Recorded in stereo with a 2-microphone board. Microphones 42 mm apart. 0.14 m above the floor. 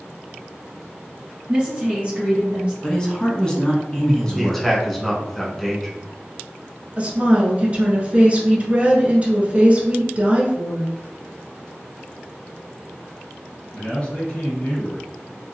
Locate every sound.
1.5 s a woman speaking: 25° right (ahead or behind), 1.8 m
2.8 s a man speaking: 20° left (ahead or behind), 1.0 m
4.3 s a man speaking: 5° left (ahead or behind), 1.2 m
7.0 s a woman speaking: 25° right (ahead or behind), 1.4 m
13.7 s a man speaking: 35° left (ahead or behind), 1.9 m